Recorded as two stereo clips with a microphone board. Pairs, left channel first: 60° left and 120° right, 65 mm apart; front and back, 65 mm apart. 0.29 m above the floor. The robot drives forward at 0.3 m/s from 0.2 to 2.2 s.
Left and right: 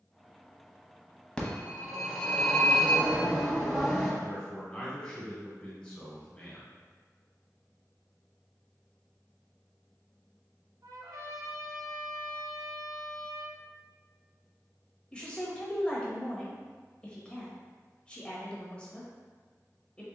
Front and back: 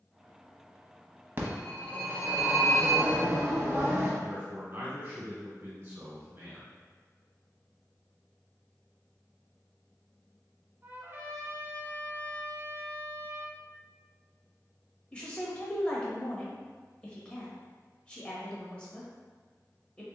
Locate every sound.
1.4 s a phone ringing: 130° left, 0.9 m; by 4.1 s 145° left, 1.1 m
4.2 s a man speaking: 135° left, 1.9 m
10.8 s a trumpet: 125° right, 0.8 m
15.1 s a woman speaking: 30° left, 0.9 m